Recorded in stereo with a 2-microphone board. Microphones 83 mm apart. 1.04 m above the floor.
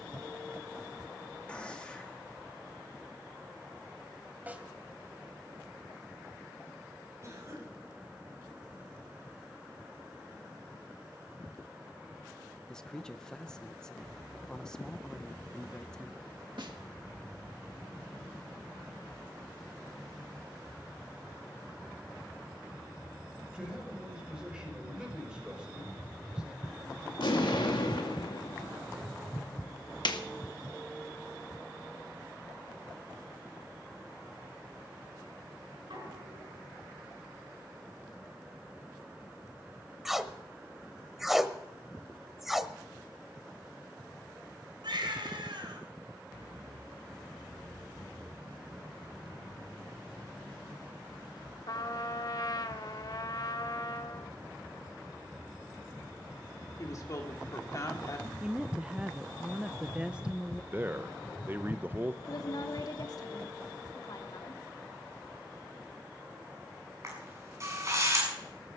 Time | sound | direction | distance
1.5 | a gunshot | 15° left (ahead or behind) | 2.5 m
4.5 | a snare drum | 20° right (ahead or behind) | 2 m
7.2 | a cough | 35° right (ahead or behind) | 7 m
12.7 | a man speaking | 10° left (ahead or behind) | 0.6 m
16.6 | a snare drum | 70° right (ahead or behind) | 1.8 m
23.5 | a man speaking | 10° right (ahead or behind) | 5.5 m
27.2 | an explosion | 75° left (ahead or behind) | 2.5 m
30.1 | a snare drum | 65° left (ahead or behind) | 1.4 m
35.8 | knocking | 75° right (ahead or behind) | 7.5 m
40.0 | tape being pulled | 5° right (ahead or behind) | 1.0 m
44.8 | a baby crying | 70° right (ahead or behind) | 3.5 m
51.7 | a trumpet | 55° left (ahead or behind) | 1.1 m
56.8 | a woman speaking | 40° left (ahead or behind) | 3 m
58.4 | a woman speaking | 15° right (ahead or behind) | 0.6 m
60.7 | a man speaking | 25° right (ahead or behind) | 0.7 m
62.3 | a woman speaking | 55° left (ahead or behind) | 2.5 m
67.0 | a camera shutter | 35° right (ahead or behind) | 7.5 m